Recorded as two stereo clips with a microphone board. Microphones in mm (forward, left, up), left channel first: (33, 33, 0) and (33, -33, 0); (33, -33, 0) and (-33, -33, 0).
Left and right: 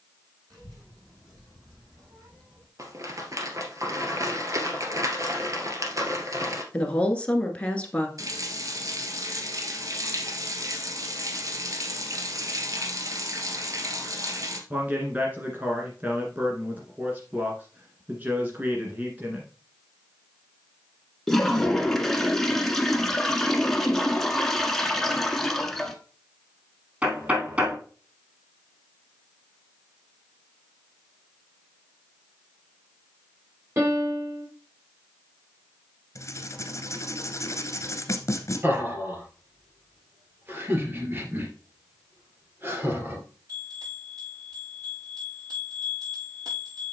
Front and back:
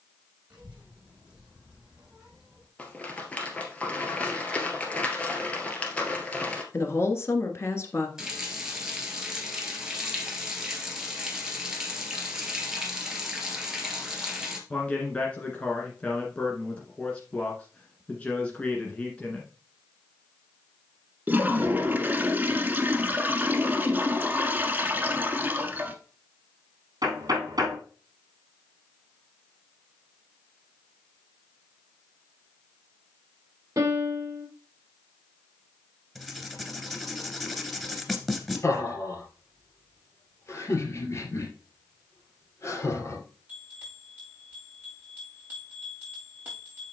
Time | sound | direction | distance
0.5 | a child speaking | 110° right | 5 m
2.8 | a rattle | 65° right | 1.9 m
6.7 | a woman speaking | 25° left | 1.5 m
8.2 | a running tap | 100° right | 1.8 m
14.7 | a man speaking | 55° right | 1.6 m
21.3 | a toilet flushing | 170° left | 0.9 m
27.0 | knocking | 155° right | 3 m
33.8 | a piano | 140° right | 4 m
36.1 | writing | 85° left | 1.4 m
38.6 | laughter | 40° right | 3 m
43.5 | a bell | 115° right | 5 m